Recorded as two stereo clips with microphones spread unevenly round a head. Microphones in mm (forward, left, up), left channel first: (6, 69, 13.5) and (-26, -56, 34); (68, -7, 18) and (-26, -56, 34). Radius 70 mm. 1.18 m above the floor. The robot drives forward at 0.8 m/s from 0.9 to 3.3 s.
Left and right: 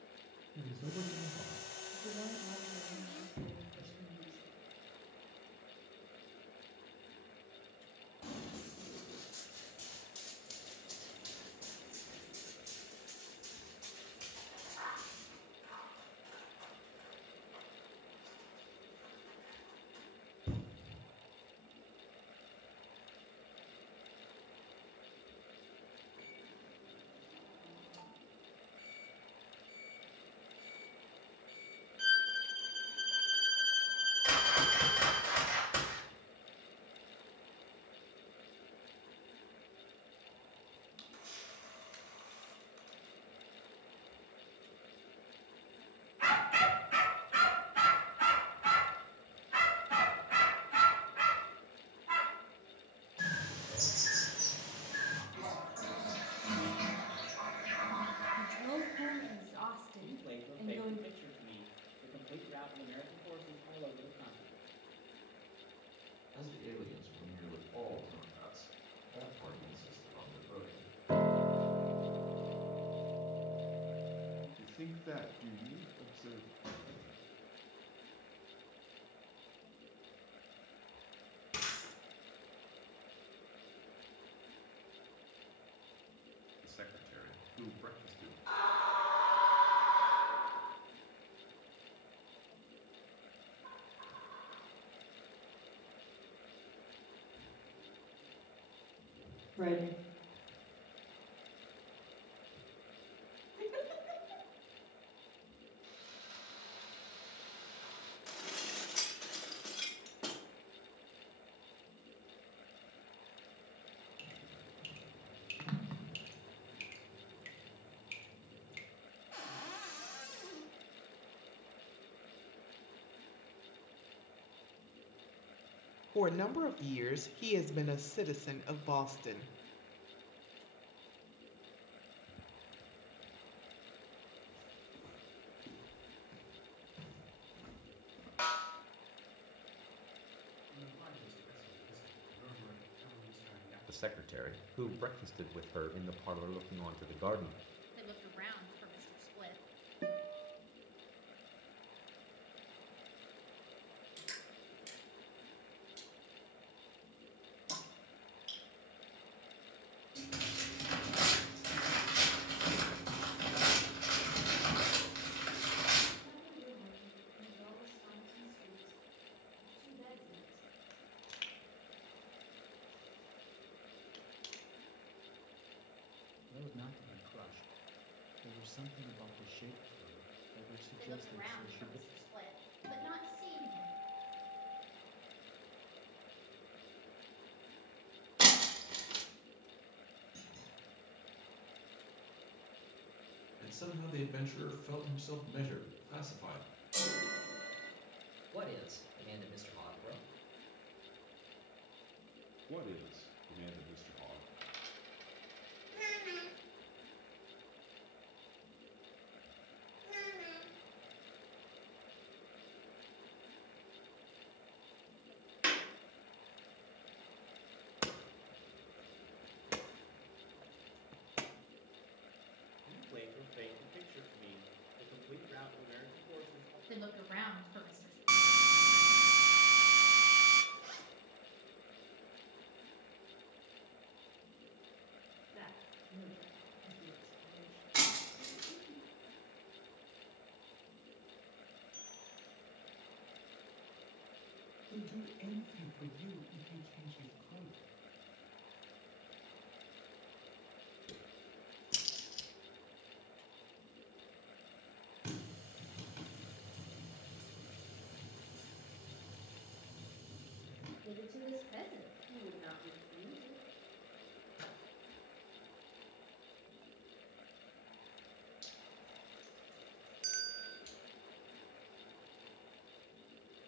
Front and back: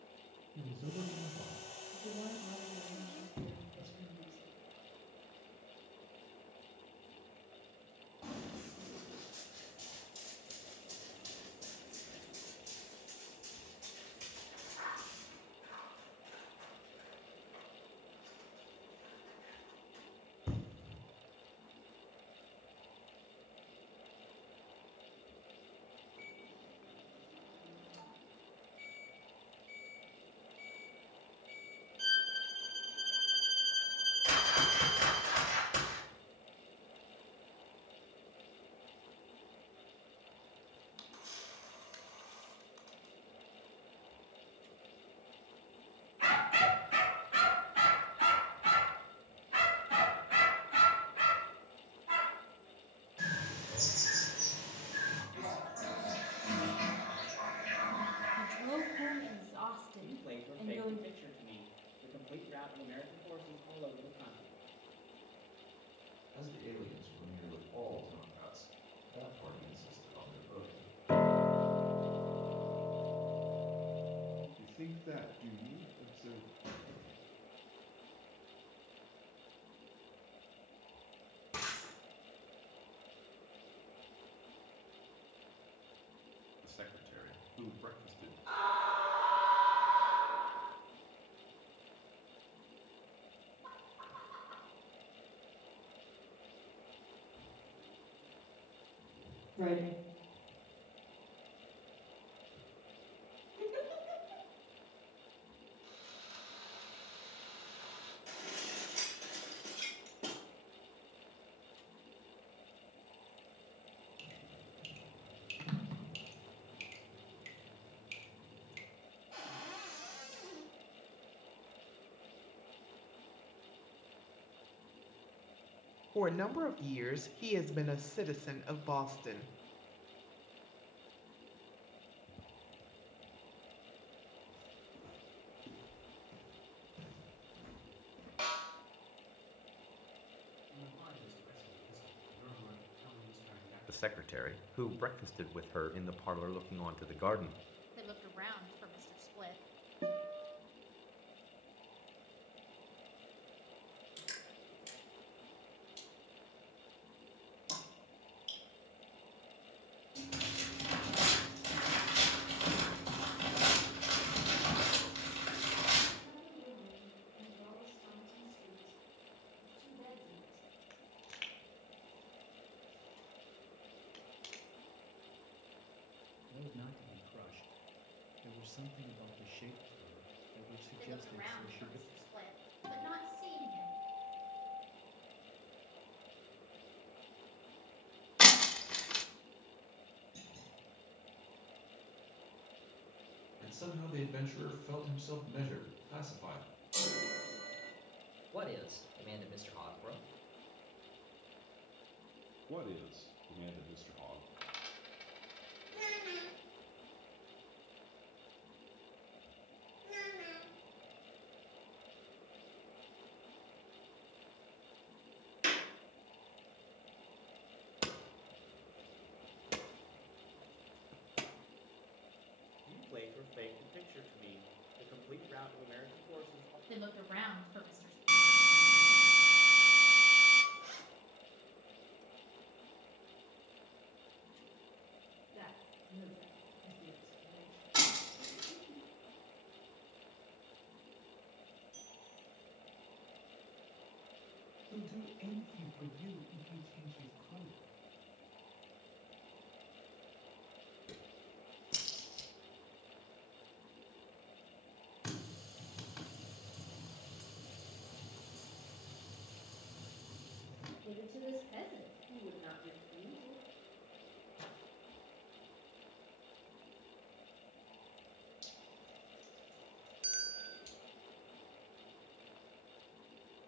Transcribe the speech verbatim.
근데 설거지 하는 거 알아? 그거 많이 먹으면 되게 맛있는 거지. He drove home exhausted You played from and faithful going picture to me, the complete route of American forces all over the continent. As the aliens were nearly all Democrats, that party insisted on their voting. You think that, do you? Observe carefully. The secretary, who breakfasted. Writing. For a number of years, he has been a citizen of Boston. In reply to his pressing epistle, Murr wrote, telling Miss Farinata, the secretary, who breakfasted with her in the parlor looking onto the garden. They looked around for Mister Split. Street with two beds in it. Those not to be crushed. There was something about the shape of her that would suggest that so she would. They looked around for Mister Split, but not seeing him. And somehow the adventurer felt himself measured, classified. What is? Demanded Mister Hogsborough. What is? Demanded Mister Hogg. You played for faithful picture to me, the complete route of American forces. All- they looked around for Mister Split. That, no doubt, is the explanation. He'll do anything for you if you change his color. Give it to this peasant. He would not refuse it.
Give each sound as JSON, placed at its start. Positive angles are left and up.
{"t": 0.6, "sound": "a man speaking", "azimuth_deg": -170, "distance_m": 1.2}
{"t": 1.9, "sound": "a woman speaking", "azimuth_deg": -125, "distance_m": 4.5}
{"t": 3.4, "sound": "an explosion", "azimuth_deg": -90, "distance_m": 1.5}
{"t": 8.2, "sound": "running footsteps", "azimuth_deg": 125, "distance_m": 2.0}
{"t": 14.3, "sound": "scissors", "azimuth_deg": -160, "distance_m": 5.5}
{"t": 20.5, "sound": "an explosion", "azimuth_deg": -95, "distance_m": 2.5}
{"t": 26.2, "sound": "a microwave", "azimuth_deg": -165, "distance_m": 1.7}
{"t": 32.0, "sound": "a violin", "azimuth_deg": 170, "distance_m": 1.4}
{"t": 34.2, "sound": "a whoosh", "azimuth_deg": 180, "distance_m": 3.5}
{"t": 40.7, "sound": "a camera shutter", "azimuth_deg": -100, "distance_m": 2.5}
{"t": 46.2, "sound": "a dog barking", "azimuth_deg": -140, "distance_m": 4.5}
{"t": 53.2, "sound": "a bird", "azimuth_deg": -160, "distance_m": 3.5}
{"t": 55.3, "sound": "a toilet flushing", "azimuth_deg": -160, "distance_m": 5.0}
{"t": 58.4, "sound": "a woman speaking", "azimuth_deg": -115, "distance_m": 1.6}
{"t": 60.0, "sound": "a man speaking", "azimuth_deg": -150, "distance_m": 2.0}
{"t": 66.3, "sound": "a man speaking", "azimuth_deg": -140, "distance_m": 5.0}
{"t": 71.1, "sound": "a piano", "azimuth_deg": -35, "distance_m": 0.5}
{"t": 74.6, "sound": "a woman speaking", "azimuth_deg": 170, "distance_m": 1.0}
{"t": 76.6, "sound": "a squeak", "azimuth_deg": -165, "distance_m": 4.0}
{"t": 81.5, "sound": "breaking glass", "azimuth_deg": 105, "distance_m": 2.0}
{"t": 86.6, "sound": "a man speaking", "azimuth_deg": -120, "distance_m": 1.6}
{"t": 88.5, "sound": "a scream", "azimuth_deg": 140, "distance_m": 2.5}
{"t": 93.6, "sound": "laughter", "azimuth_deg": -70, "distance_m": 1.8}
{"t": 97.4, "sound": "writing", "azimuth_deg": 175, "distance_m": 3.0}
{"t": 103.6, "sound": "a giggle", "azimuth_deg": 155, "distance_m": 3.0}
{"t": 105.8, "sound": "sawing", "azimuth_deg": -130, "distance_m": 1.7}
{"t": 108.3, "sound": "dishes clattering", "azimuth_deg": 165, "distance_m": 1.6}
{"t": 114.2, "sound": "dripping", "azimuth_deg": 175, "distance_m": 1.1}
{"t": 119.3, "sound": "a cupboard door", "azimuth_deg": 150, "distance_m": 1.7}
{"t": 126.2, "sound": "a woman speaking", "azimuth_deg": 110, "distance_m": 0.6}
{"t": 132.3, "sound": "footsteps", "azimuth_deg": 95, "distance_m": 1.4}
{"t": 138.4, "sound": "a snare drum", "azimuth_deg": 155, "distance_m": 1.1}
{"t": 140.7, "sound": "a man speaking", "azimuth_deg": -130, "distance_m": 4.5}
{"t": 143.9, "sound": "a man speaking", "azimuth_deg": -45, "distance_m": 0.5}
{"t": 148.0, "sound": "a woman speaking", "azimuth_deg": -90, "distance_m": 0.8}
{"t": 150.0, "sound": "a guitar", "azimuth_deg": -120, "distance_m": 0.6}
{"t": 154.2, "sound": "crushing", "azimuth_deg": -135, "distance_m": 4.5}
{"t": 160.2, "sound": "tearing paper", "azimuth_deg": -125, "distance_m": 3.0}
{"t": 166.2, "sound": "a woman speaking", "azimuth_deg": -135, "distance_m": 4.0}
{"t": 170.9, "sound": "a pop", "azimuth_deg": 130, "distance_m": 1.2}
{"t": 176.5, "sound": "a man speaking", "azimuth_deg": -165, "distance_m": 0.9}
{"t": 181.0, "sound": "a woman speaking", "azimuth_deg": -165, "distance_m": 4.0}
{"t": 182.8, "sound": "a guitar", "azimuth_deg": -95, "distance_m": 1.3}
{"t": 188.4, "sound": "breaking glass", "azimuth_deg": -55, "distance_m": 0.7}
{"t": 190.3, "sound": "a clunk", "azimuth_deg": -125, "distance_m": 3.5}
{"t": 193.6, "sound": "a man speaking", "azimuth_deg": 140, "distance_m": 1.5}
{"t": 196.9, "sound": "a chime", "azimuth_deg": -125, "distance_m": 5.0}
{"t": 198.5, "sound": "a man speaking", "azimuth_deg": -75, "distance_m": 1.5}
{"t": 202.7, "sound": "a man speaking", "azimuth_deg": -110, "distance_m": 0.7}
{"t": 204.6, "sound": "a dropped coin", "azimuth_deg": -80, "distance_m": 1.0}
{"t": 205.9, "sound": "a child speaking", "azimuth_deg": -120, "distance_m": 1.1}
{"t": 210.0, "sound": "a child speaking", "azimuth_deg": -155, "distance_m": 3.0}
{"t": 215.6, "sound": "a clap", "azimuth_deg": 175, "distance_m": 1.7}
{"t": 218.0, "sound": "hammering", "azimuth_deg": -165, "distance_m": 0.5}
{"t": 222.9, "sound": "a man speaking", "azimuth_deg": -80, "distance_m": 1.3}
{"t": 226.9, "sound": "a woman speaking", "azimuth_deg": -125, "distance_m": 1.5}
{"t": 228.3, "sound": "a drill", "azimuth_deg": -175, "distance_m": 1.0}
{"t": 230.7, "sound": "a zipper", "azimuth_deg": -135, "distance_m": 1.2}
{"t": 235.5, "sound": "a woman speaking", "azimuth_deg": 175, "distance_m": 3.0}
{"t": 237.9, "sound": "breaking glass", "azimuth_deg": -105, "distance_m": 1.8}
{"t": 241.9, "sound": "a bell", "azimuth_deg": 175, "distance_m": 3.0}
{"t": 244.9, "sound": "a man speaking", "azimuth_deg": 125, "distance_m": 2.5}
{"t": 251.1, "sound": "a crack", "azimuth_deg": 105, "distance_m": 1.7}
{"t": 255.2, "sound": "a running tap", "azimuth_deg": -65, "distance_m": 2.0}
{"t": 261.0, "sound": "a woman speaking", "azimuth_deg": -115, "distance_m": 2.5}
{"t": 264.6, "sound": "a microwave", "azimuth_deg": 75, "distance_m": 0.6}
{"t": 268.6, "sound": "dripping", "azimuth_deg": -160, "distance_m": 2.5}
{"t": 270.2, "sound": "a bell", "azimuth_deg": -120, "distance_m": 0.6}